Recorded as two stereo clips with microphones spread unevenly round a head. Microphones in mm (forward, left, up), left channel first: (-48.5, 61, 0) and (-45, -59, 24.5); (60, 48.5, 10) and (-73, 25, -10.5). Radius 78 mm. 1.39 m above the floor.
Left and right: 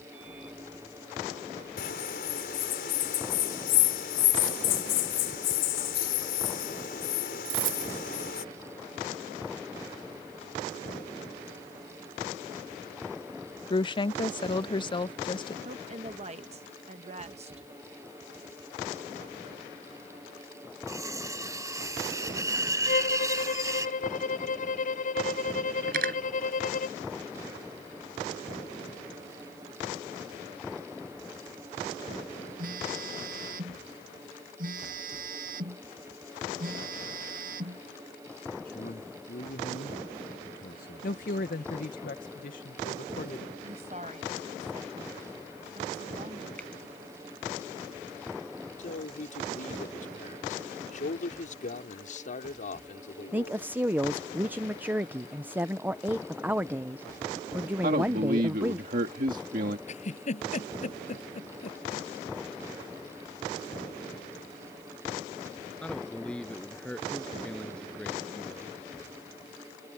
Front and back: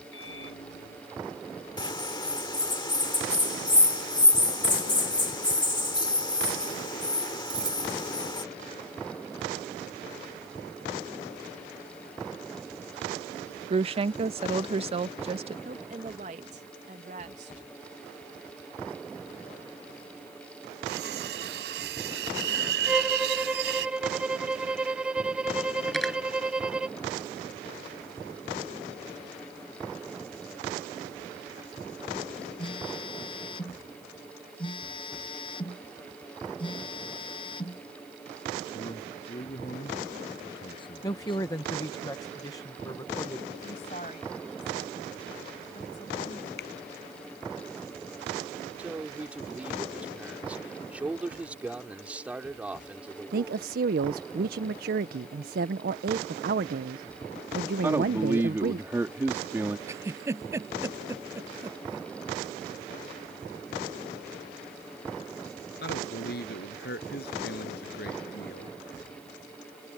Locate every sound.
0.1 s a microwave: 5° right
1.8 s a bird: 65° left
7.5 s keys jangling: 80° right
13.7 s a woman speaking: 145° left
15.7 s a woman speaking: 120° right
20.9 s cutlery clinking: 150° right
22.9 s a violin: 105° left
25.9 s cutlery clinking: 75° right
32.6 s a phone buzzing: 50° right
38.6 s a man speaking: 65° left
41.0 s a woman speaking: 75° left
43.6 s a woman speaking: 40° right
46.6 s a finger snap: 10° left
48.8 s a man speaking: 110° left
53.3 s a woman speaking: 165° right
57.8 s a man speaking: 90° right
59.9 s a giggle: 120° left
65.8 s a man speaking: 5° left